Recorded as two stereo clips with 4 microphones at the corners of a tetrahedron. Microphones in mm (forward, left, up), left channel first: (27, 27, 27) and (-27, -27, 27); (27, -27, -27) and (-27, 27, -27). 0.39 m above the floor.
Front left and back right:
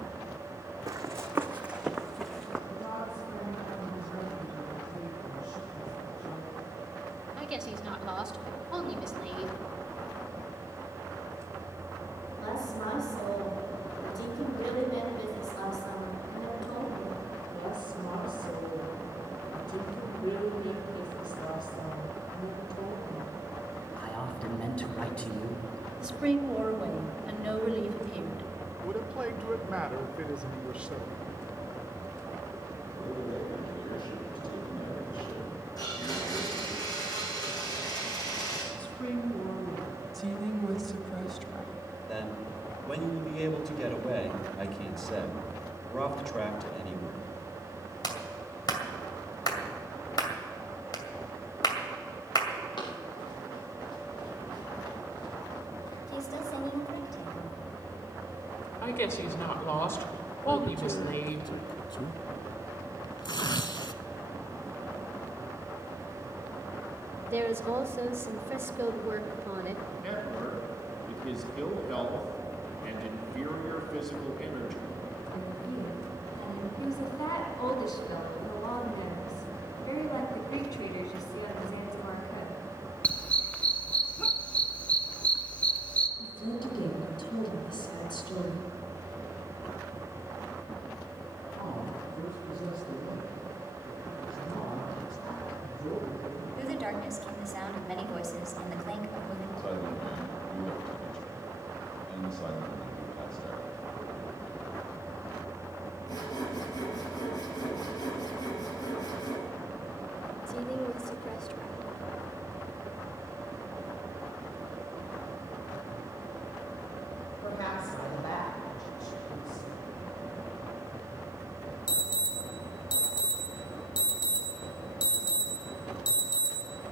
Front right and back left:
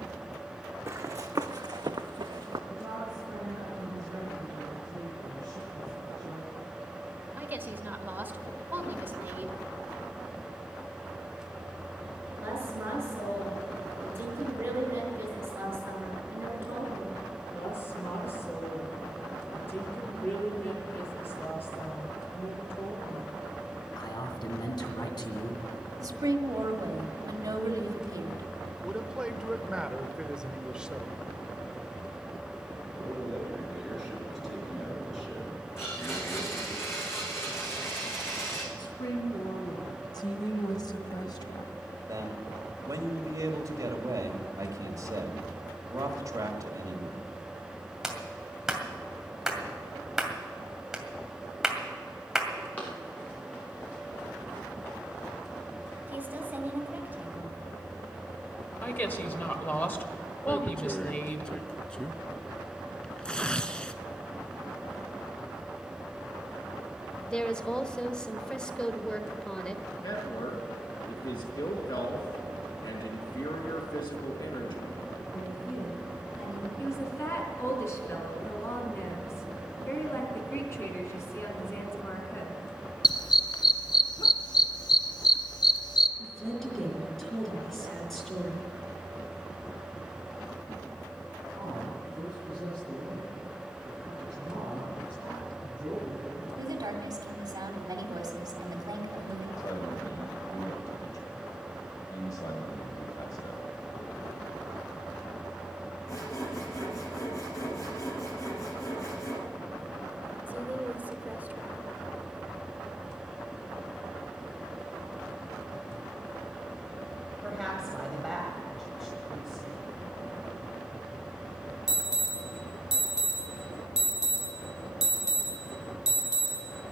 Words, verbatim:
I guess he's not lost, only mislaid. Bless my soul. The deacon really meant business last summer. I never told him. Bless my soul. The deacon really meant business last summer. I never told him. I often meant to write to you. The spring wore away, and no relief appeared. Would a plague do it matter if it isn't your soul? Spring wore away, teeming with suppressed traffic. Then, when you will be able to get away, I can't say. We're off the track to anyone. He's still singing a crick tune. I guess he's not lost, only mislaid. There is also some frescoed work upon it. Edward, with his ill health and inferior physical energy. He was a fat, oldish fellow with a long nose, very like the Greek traders you see on the Zanzibar coast. He fled to Gate and told him the sad story. Through the darkness came the sound of many voices and the clank of moving clothing. And silently we passed out. Teeming with suppressed traffic. Perhaps by the back.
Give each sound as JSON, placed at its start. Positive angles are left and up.
{"t": 0.9, "sound": "running footsteps", "azimuth_deg": -175, "distance_m": 1.0}
{"t": 2.7, "sound": "a woman speaking", "azimuth_deg": 90, "distance_m": 4.0}
{"t": 7.4, "sound": "a woman speaking", "azimuth_deg": 155, "distance_m": 1.4}
{"t": 12.4, "sound": "a woman speaking", "azimuth_deg": 75, "distance_m": 5.5}
{"t": 17.5, "sound": "a woman speaking", "azimuth_deg": 20, "distance_m": 6.0}
{"t": 24.0, "sound": "a man speaking", "azimuth_deg": -30, "distance_m": 2.5}
{"t": 26.0, "sound": "a woman speaking", "azimuth_deg": 150, "distance_m": 1.5}
{"t": 28.8, "sound": "a man speaking", "azimuth_deg": -175, "distance_m": 0.8}
{"t": 32.9, "sound": "a man speaking", "azimuth_deg": 45, "distance_m": 5.5}
{"t": 35.8, "sound": "a blender", "azimuth_deg": 10, "distance_m": 6.0}
{"t": 38.7, "sound": "a woman speaking", "azimuth_deg": -25, "distance_m": 3.5}
{"t": 40.1, "sound": "a woman speaking", "azimuth_deg": -45, "distance_m": 1.8}
{"t": 42.1, "sound": "a man speaking", "azimuth_deg": 130, "distance_m": 1.9}
{"t": 48.0, "sound": "a clap", "azimuth_deg": 55, "distance_m": 2.0}
{"t": 52.8, "sound": "running footsteps", "azimuth_deg": 25, "distance_m": 5.0}
{"t": 56.1, "sound": "a woman speaking", "azimuth_deg": 75, "distance_m": 2.5}
{"t": 58.8, "sound": "a woman speaking", "azimuth_deg": 10, "distance_m": 1.4}
{"t": 60.5, "sound": "tearing paper", "azimuth_deg": 35, "distance_m": 0.6}
{"t": 67.2, "sound": "a woman speaking", "azimuth_deg": -115, "distance_m": 1.0}
{"t": 70.0, "sound": "a man speaking", "azimuth_deg": -40, "distance_m": 4.0}
{"t": 75.3, "sound": "a woman speaking", "azimuth_deg": 50, "distance_m": 7.0}
{"t": 76.8, "sound": "a woman speaking", "azimuth_deg": 10, "distance_m": 3.5}
{"t": 83.0, "sound": "a dog barking", "azimuth_deg": -25, "distance_m": 1.0}
{"t": 86.2, "sound": "a woman speaking", "azimuth_deg": 40, "distance_m": 4.0}
{"t": 91.5, "sound": "a man speaking", "azimuth_deg": 60, "distance_m": 5.5}
{"t": 96.6, "sound": "a woman speaking", "azimuth_deg": 135, "distance_m": 2.5}
{"t": 99.6, "sound": "a man speaking", "azimuth_deg": -30, "distance_m": 1.8}
{"t": 106.1, "sound": "sawing", "azimuth_deg": 10, "distance_m": 4.0}
{"t": 110.5, "sound": "a woman speaking", "azimuth_deg": 115, "distance_m": 0.8}
{"t": 117.4, "sound": "a woman speaking", "azimuth_deg": 50, "distance_m": 2.0}
{"t": 121.9, "sound": "an alarm", "azimuth_deg": 55, "distance_m": 5.5}